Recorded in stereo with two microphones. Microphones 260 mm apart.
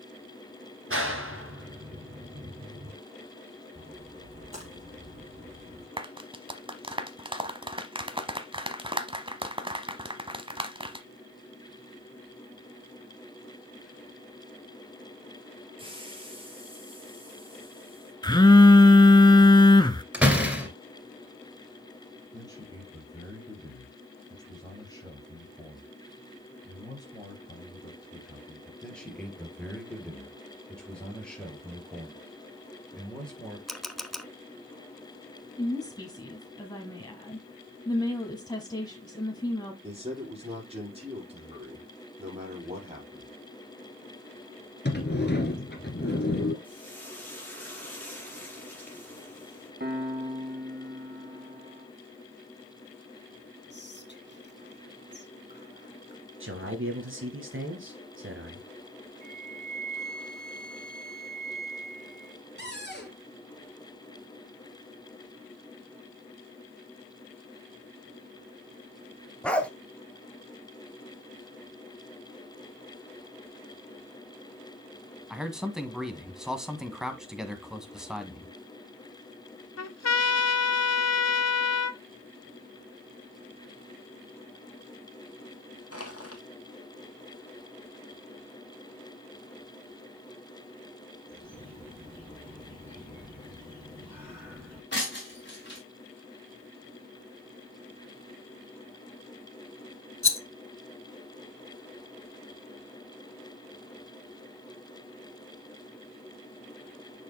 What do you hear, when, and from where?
0.9 s a clap: 55° right (ahead or behind), 2 m
3.8 s a splash: 25° right (ahead or behind), 5.5 m
6.0 s a clap: 20° right (ahead or behind), 0.9 m
15.8 s a hiss: 20° right (ahead or behind), 3.5 m
18.2 s a phone buzzing: 15° left (ahead or behind), 0.7 m
20.1 s a door slam: 5° right (ahead or behind), 2 m
22.3 s a man speaking: 15° left (ahead or behind), 5 m
28.8 s a man speaking: 5° left (ahead or behind), 4.5 m
33.7 s a camera shutter: centre (ahead or behind), 0.9 m
35.6 s a woman speaking: 15° left (ahead or behind), 1.5 m
39.8 s a man speaking: 20° right (ahead or behind), 5 m
44.9 s a sliding door: 40° left (ahead or behind), 1.8 m
46.6 s frying: 5° left (ahead or behind), 4.5 m
49.8 s a piano: 40° right (ahead or behind), 1.1 m
53.7 s whispering: 40° left (ahead or behind), 1.8 m
56.4 s a man speaking: 50° right (ahead or behind), 3 m
59.2 s a flute: 5° left (ahead or behind), 1.4 m
62.6 s a cupboard door: 40° left (ahead or behind), 1.8 m
69.4 s a dog barking: 5° left (ahead or behind), 1.2 m
75.3 s a man speaking: centre (ahead or behind), 1.6 m
79.8 s a trumpet: 80° left, 0.6 m
85.9 s crushing: 60° left (ahead or behind), 1.6 m
91.3 s a bird: 10° right (ahead or behind), 5.5 m
94.9 s breaking glass: 45° left (ahead or behind), 3.5 m
100.2 s a rattle: 55° left (ahead or behind), 0.9 m